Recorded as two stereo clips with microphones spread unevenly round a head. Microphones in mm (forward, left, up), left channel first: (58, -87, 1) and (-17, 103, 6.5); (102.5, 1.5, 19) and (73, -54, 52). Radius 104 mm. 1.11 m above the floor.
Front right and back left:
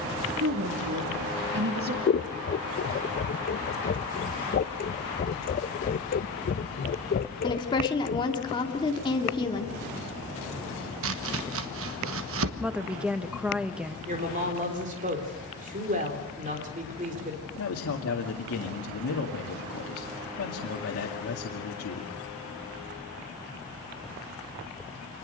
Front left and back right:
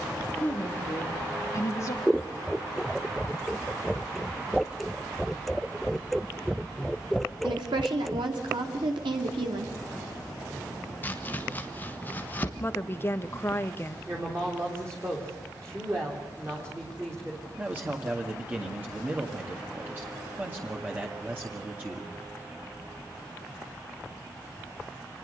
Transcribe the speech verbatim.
Mhm. And it is a an expression at once confident and appealing. Mother began to cry again. Your mamma loves us both too well not to be pleased with. I was helped out at the beginning into the middle by difficulties, once more by that blessed little Judy.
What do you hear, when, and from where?
0.4 s a woman speaking: 120° left, 2.5 m; by 2.0 s 65° left, 2.5 m
2.1 s scissors: 20° right, 0.8 m
7.4 s a woman speaking: 140° right, 2.5 m
11.0 s chopping: 105° left, 1.3 m
12.6 s a woman speaking: 25° left, 1.3 m
14.1 s a woman speaking: 170° left, 4 m
17.5 s a man speaking: 55° right, 2.0 m